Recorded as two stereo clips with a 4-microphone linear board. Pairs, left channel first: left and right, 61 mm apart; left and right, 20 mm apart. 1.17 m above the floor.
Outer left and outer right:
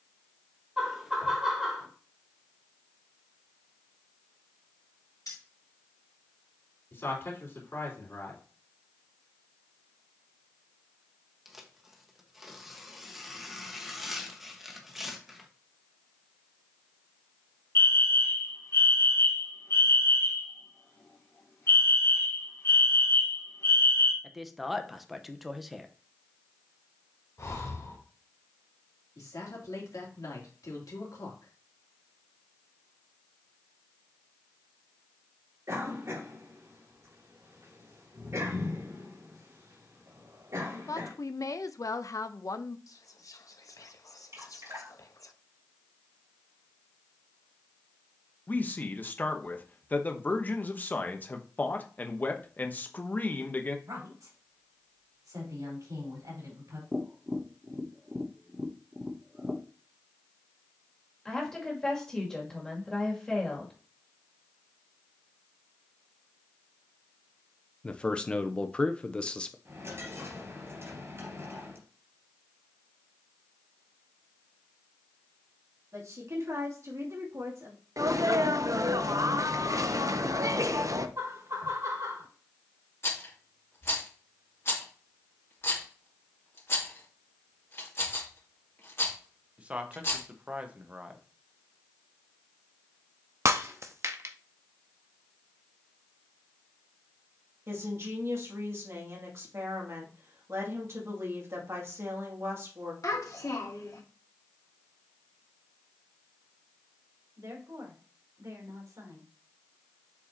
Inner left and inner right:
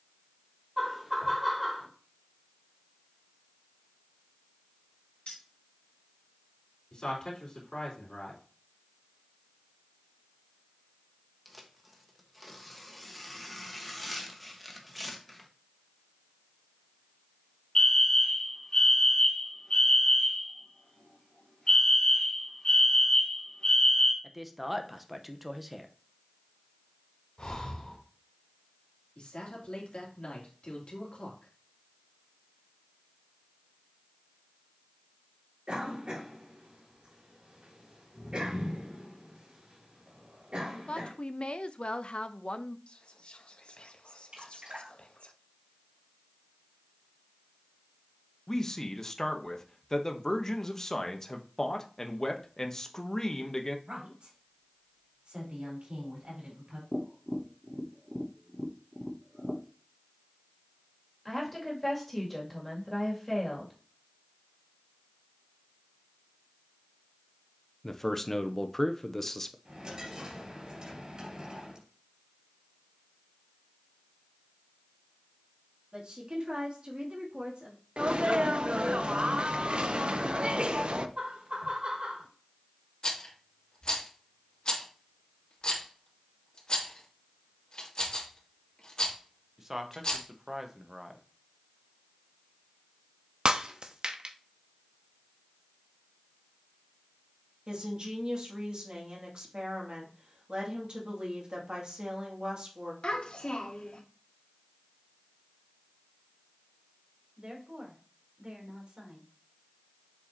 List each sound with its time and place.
0.8 s laughter: 10° right (ahead or behind), 2 m
5.3 s keys jangling: 85° left, 2.5 m
6.9 s a man speaking: 45° left (ahead or behind), 3 m
11.4 s tearing paper: 5° right (ahead or behind), 1.2 m
17.8 s a fire alarm: 45° left (ahead or behind), 1.9 m
24.2 s a man speaking: centre (ahead or behind), 0.8 m
27.4 s breathing: 55° left (ahead or behind), 3 m
29.1 s a man speaking: 75° left (ahead or behind), 2.5 m
35.7 s a cough: 60° right (ahead or behind), 3 m
40.9 s a woman speaking: 70° left (ahead or behind), 0.6 m
42.9 s whispering: 70° left (ahead or behind), 1.0 m
44.3 s dripping: 70° right (ahead or behind), 4 m
48.5 s a man speaking: 30° left (ahead or behind), 0.9 m
53.9 s a woman speaking: 80° right, 4 m
56.9 s tapping: 10° right (ahead or behind), 0.9 m
61.2 s a woman speaking: 10° left (ahead or behind), 2.5 m
67.8 s a man speaking: 20° left (ahead or behind), 0.5 m
69.7 s a dropped coin: 45° right (ahead or behind), 2.5 m
75.9 s a woman speaking: 55° right (ahead or behind), 2.5 m
78.0 s a sneeze: 65° right (ahead or behind), 0.7 m
81.2 s laughter: 60° right (ahead or behind), 1.5 m
83.0 s a rattle: 45° left (ahead or behind), 2.5 m
89.6 s a man speaking: 20° right (ahead or behind), 1.0 m
93.5 s breaking glass: 50° right (ahead or behind), 0.7 m
97.7 s a woman speaking: 50° right (ahead or behind), 2 m
103.0 s a child speaking: 65° left (ahead or behind), 1.9 m
107.4 s a woman speaking: 65° right (ahead or behind), 3 m